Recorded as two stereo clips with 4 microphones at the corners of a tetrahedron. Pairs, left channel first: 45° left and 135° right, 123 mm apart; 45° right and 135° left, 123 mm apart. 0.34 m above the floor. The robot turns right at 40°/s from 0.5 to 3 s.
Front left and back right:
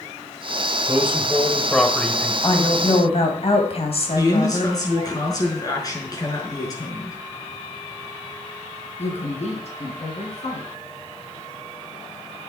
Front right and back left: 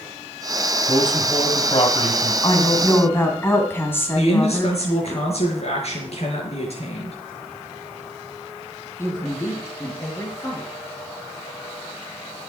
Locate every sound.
0.9 s a man speaking: 75° right, 1.9 m; by 2.3 s 20° right, 1.9 m
2.4 s a woman speaking: straight ahead, 3 m; by 5.1 s 25° left, 3 m
4.1 s a man speaking: 15° right, 5 m
9.0 s a woman speaking: 20° left, 4 m